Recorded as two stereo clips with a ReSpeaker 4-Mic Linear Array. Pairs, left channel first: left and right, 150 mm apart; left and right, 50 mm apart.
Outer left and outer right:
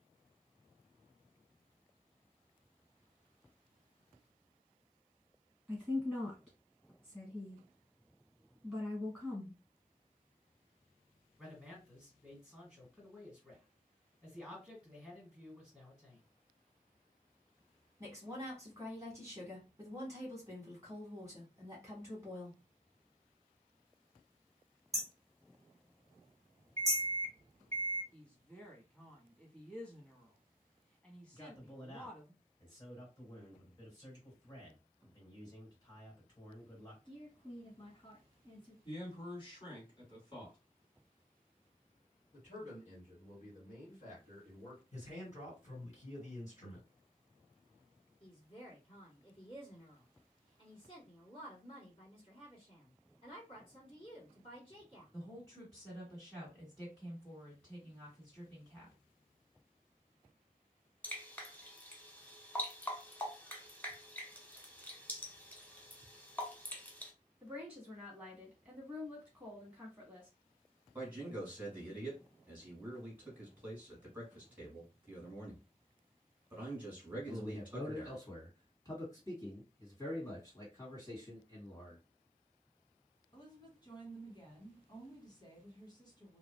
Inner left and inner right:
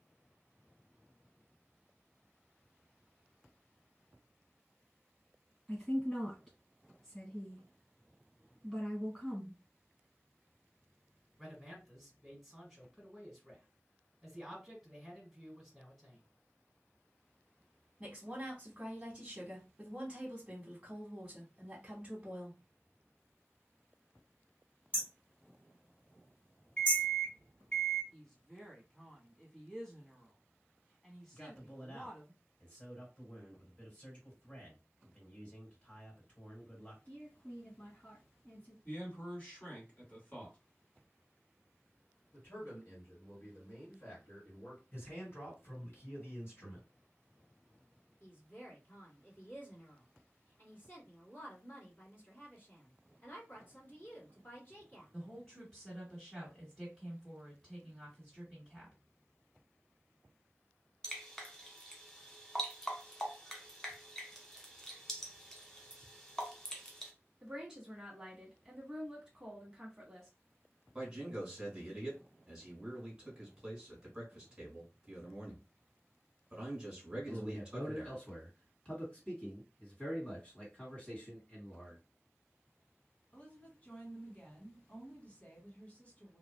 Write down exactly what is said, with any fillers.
I think not, said he, but I will come. Rhadamanthus bade Sancho put away his wrath, as the object they had in view was now attained. Mix one ounce of granulated sugar with one tablespoonful of cold water and let come to a boil. He's very kind, if he is an earl. And he's got the bullet out of... and sewed up the wound with a bit of surgical thread he'd been using to tie up a torn good luck. Dear queen of my heart, answered the emperor shrank at the thought. The turbine engine will be the main factor in work. His hand dropped from the key of the instrument. He's very kind, if he is an earl. And he sent me a lot of money by Mister Havisham, and I brought some to you to buy Jacob. The whole troop set up a shout as Dick came forward, taking off his dripping cap. The branches were not lighted, and the room looked cold and comfortless. By Jingo, said the idiot, as he wearily took his place at the breakfast table the other morning. But I'm just regularly as we have noted elsewhere, public speaking is very much like conversation in lard. Elizabeth joined them again, only to say that her sister was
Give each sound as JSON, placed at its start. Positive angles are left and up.
{"t": 5.7, "sound": "a woman speaking", "side_deg": 0, "distance_m": 1.4}
{"t": 11.4, "sound": "a man speaking", "side_deg": 0, "distance_m": 1.7}
{"t": 18.0, "sound": "a woman speaking", "side_deg": -20, "distance_m": 1.0}
{"t": 24.9, "sound": "hammering", "side_deg": -25, "distance_m": 1.4}
{"t": 26.8, "sound": "an alarm clock", "side_deg": 30, "distance_m": 1.9}
{"t": 28.1, "sound": "a woman speaking", "side_deg": 10, "distance_m": 1.1}
{"t": 31.3, "sound": "a man speaking", "side_deg": 30, "distance_m": 2.0}
{"t": 37.0, "sound": "a woman speaking", "side_deg": 30, "distance_m": 1.5}
{"t": 38.9, "sound": "a man speaking", "side_deg": 35, "distance_m": 2.0}
{"t": 42.3, "sound": "a man speaking", "side_deg": 50, "distance_m": 1.8}
{"t": 44.9, "sound": "a man speaking", "side_deg": 50, "distance_m": 2.5}
{"t": 48.2, "sound": "a woman speaking", "side_deg": 40, "distance_m": 1.9}
{"t": 55.1, "sound": "a woman speaking", "side_deg": 5, "distance_m": 1.7}
{"t": 61.0, "sound": "dripping", "side_deg": 10, "distance_m": 0.7}
{"t": 67.4, "sound": "a woman speaking", "side_deg": -10, "distance_m": 1.0}
{"t": 71.0, "sound": "a man speaking", "side_deg": -10, "distance_m": 1.3}
{"t": 77.3, "sound": "a man speaking", "side_deg": 25, "distance_m": 1.7}
{"t": 83.3, "sound": "a woman speaking", "side_deg": 30, "distance_m": 1.2}